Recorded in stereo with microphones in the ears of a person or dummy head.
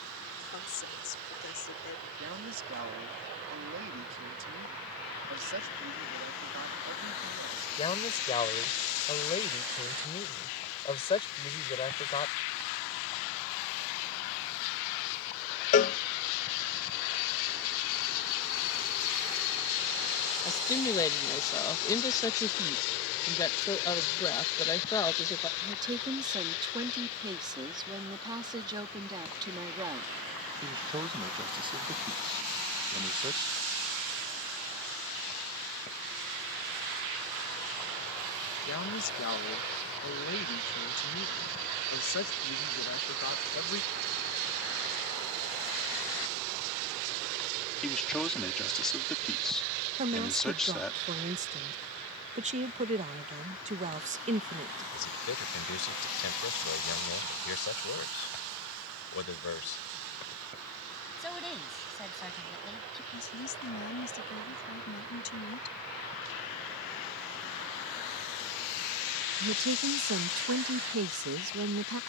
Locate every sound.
0.4 s a woman speaking: 65° left (ahead or behind)
2.2 s a man speaking: 70° right (ahead or behind)
7.8 s a man speaking: 30° left (ahead or behind)
15.7 s a cowbell: 45° left (ahead or behind)
20.4 s a woman speaking: 20° left (ahead or behind)
25.6 s a woman speaking: 25° right (ahead or behind)
30.6 s a man speaking: 25° right (ahead or behind)
38.7 s a man speaking: 65° left (ahead or behind)
47.8 s a man speaking: centre (ahead or behind)
50.0 s a woman speaking: 35° right (ahead or behind)
54.9 s a man speaking: 80° left
61.2 s a woman speaking: centre (ahead or behind)
63.1 s a woman speaking: 55° left (ahead or behind)
69.4 s a woman speaking: 80° right